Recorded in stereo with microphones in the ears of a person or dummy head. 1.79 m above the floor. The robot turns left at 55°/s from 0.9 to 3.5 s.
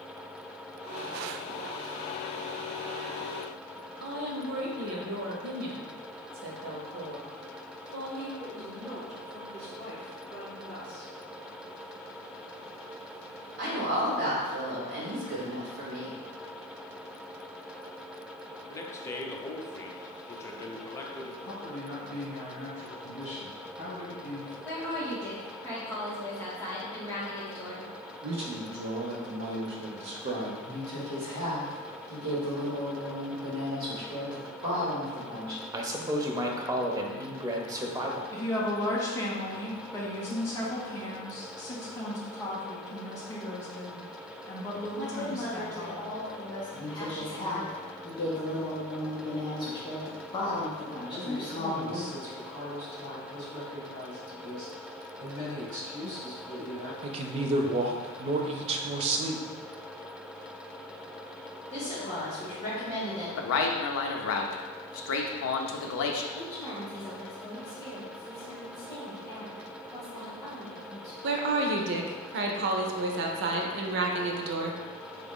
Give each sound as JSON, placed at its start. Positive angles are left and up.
{"t": 4.0, "sound": "a woman speaking", "side_deg": -80, "distance_m": 0.9}
{"t": 8.4, "sound": "a woman speaking", "side_deg": 35, "distance_m": 1.9}
{"t": 13.6, "sound": "a woman speaking", "side_deg": -55, "distance_m": 1.2}
{"t": 18.7, "sound": "a man speaking", "side_deg": 15, "distance_m": 0.6}
{"t": 21.4, "sound": "a man speaking", "side_deg": 45, "distance_m": 1.9}
{"t": 24.6, "sound": "a woman speaking", "side_deg": 15, "distance_m": 1.4}
{"t": 28.2, "sound": "a man speaking", "side_deg": -30, "distance_m": 0.5}
{"t": 30.6, "sound": "a woman speaking", "side_deg": -20, "distance_m": 1.4}
{"t": 35.7, "sound": "a man speaking", "side_deg": -20, "distance_m": 0.5}
{"t": 38.3, "sound": "a woman speaking", "side_deg": 20, "distance_m": 0.7}
{"t": 45.0, "sound": "a woman speaking", "side_deg": 15, "distance_m": 0.8}
{"t": 46.7, "sound": "a woman speaking", "side_deg": 25, "distance_m": 0.7}
{"t": 51.1, "sound": "a woman speaking", "side_deg": -50, "distance_m": 1.4}
{"t": 57.0, "sound": "a man speaking", "side_deg": -35, "distance_m": 0.5}
{"t": 61.7, "sound": "a woman speaking", "side_deg": 35, "distance_m": 1.8}
{"t": 63.4, "sound": "a man speaking", "side_deg": 75, "distance_m": 0.6}
{"t": 66.3, "sound": "a woman speaking", "side_deg": 20, "distance_m": 1.4}
{"t": 71.2, "sound": "a woman speaking", "side_deg": -65, "distance_m": 0.6}